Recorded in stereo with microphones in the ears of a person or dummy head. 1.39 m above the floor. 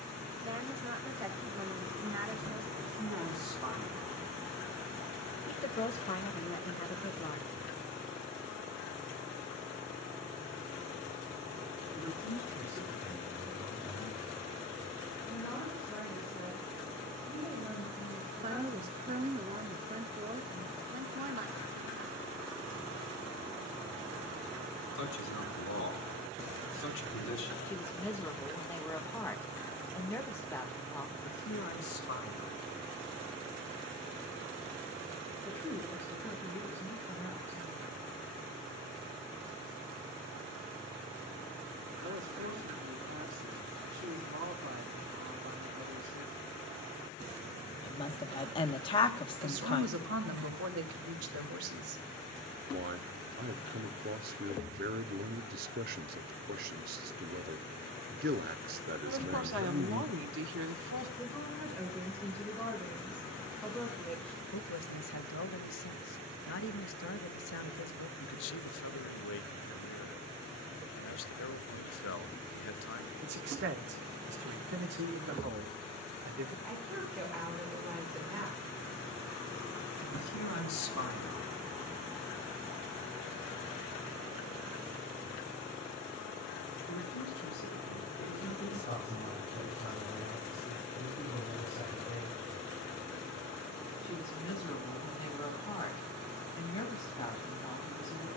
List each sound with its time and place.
0.4 s a woman speaking: 25° right (ahead or behind), 2.5 m
2.8 s a man speaking: 5° right (ahead or behind), 7 m
5.5 s a woman speaking: 30° left (ahead or behind), 1.5 m
11.9 s a man speaking: 15° right (ahead or behind), 8.5 m
15.2 s a woman speaking: centre (ahead or behind), 7 m
18.3 s a woman speaking: 30° right (ahead or behind), 0.5 m
20.9 s a woman speaking: 60° right (ahead or behind), 1.4 m
24.9 s a man speaking: 65° left (ahead or behind), 3.5 m
27.6 s a woman speaking: 10° left (ahead or behind), 1.6 m
31.2 s a man speaking: 55° left (ahead or behind), 1.5 m
35.4 s a woman speaking: 15° left (ahead or behind), 5 m
42.0 s a woman speaking: 55° right (ahead or behind), 3 m
47.8 s a woman speaking: 30° left (ahead or behind), 1.1 m
49.3 s a woman speaking: 85° right, 1.9 m
52.7 s a man speaking: 45° right (ahead or behind), 0.6 m
59.0 s a woman speaking: 75° right (ahead or behind), 1.3 m
61.2 s a woman speaking: 5° left (ahead or behind), 6 m
64.5 s a man speaking: 70° left (ahead or behind), 0.8 m
68.2 s a man speaking: 70° left (ahead or behind), 0.5 m
73.2 s a man speaking: 55° right (ahead or behind), 1.5 m
76.6 s a woman speaking: 5° right (ahead or behind), 8.5 m
80.1 s a man speaking: 80° left, 2.5 m
86.9 s a man speaking: 85° left, 3.5 m
88.2 s a man speaking: 20° left (ahead or behind), 10 m
94.0 s a woman speaking: 25° left (ahead or behind), 6.5 m